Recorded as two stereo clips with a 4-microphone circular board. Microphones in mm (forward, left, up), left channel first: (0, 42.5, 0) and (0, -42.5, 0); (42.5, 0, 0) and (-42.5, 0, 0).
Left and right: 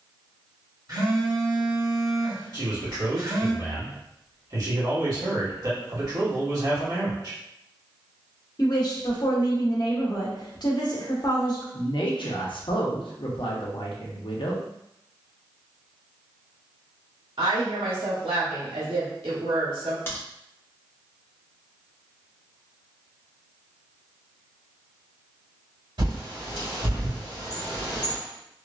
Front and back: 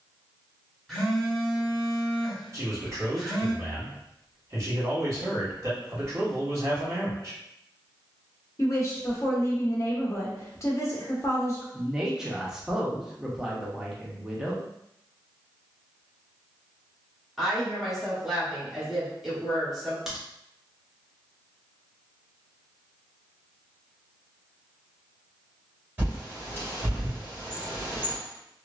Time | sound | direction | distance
0.9 | a phone buzzing | 90° right | 1.9 m
2.5 | a man speaking | 130° right | 1.4 m
8.6 | a woman speaking | 55° left | 0.9 m
11.7 | a man speaking | 95° left | 0.7 m
17.4 | a woman speaking | 90° right | 1.4 m
20.1 | a crack | 100° left | 0.9 m
26.0 | a bird | 110° right | 1.6 m